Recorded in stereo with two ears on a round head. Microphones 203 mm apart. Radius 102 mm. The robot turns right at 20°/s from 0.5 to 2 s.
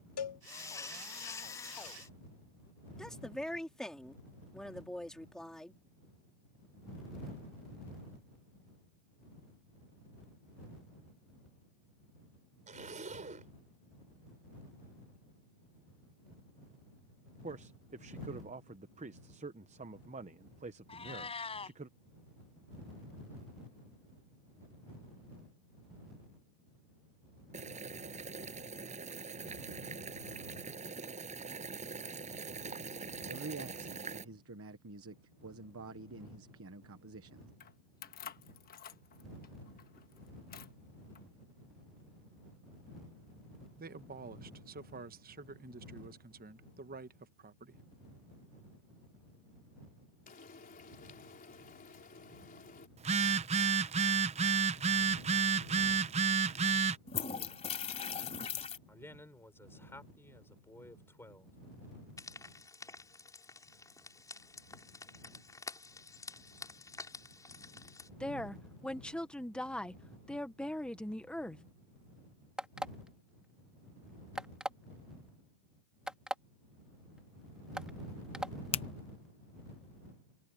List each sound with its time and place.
0.2 s a cowbell: 70° left (ahead or behind)
3.0 s a woman speaking: 5° left (ahead or behind)
12.7 s a zipper: 30° right (ahead or behind)
17.4 s a man speaking: 30° right (ahead or behind)
20.9 s a cat meowing: 25° left (ahead or behind)
27.5 s boiling: 30° right (ahead or behind)
33.2 s a man speaking: 60° right (ahead or behind)
37.6 s keys jangling: 35° left (ahead or behind)
43.8 s a man speaking: 40° right (ahead or behind)
50.3 s frying: 40° left (ahead or behind)
53.0 s a phone buzzing: 25° right (ahead or behind)
57.1 s a toilet flushing: 25° left (ahead or behind)
58.9 s a man speaking: 10° left (ahead or behind)
62.2 s frying: 15° left (ahead or behind)
68.2 s a woman speaking: 5° left (ahead or behind)
72.6 s an alarm clock: 5° right (ahead or behind)
78.7 s a finger snap: 25° left (ahead or behind)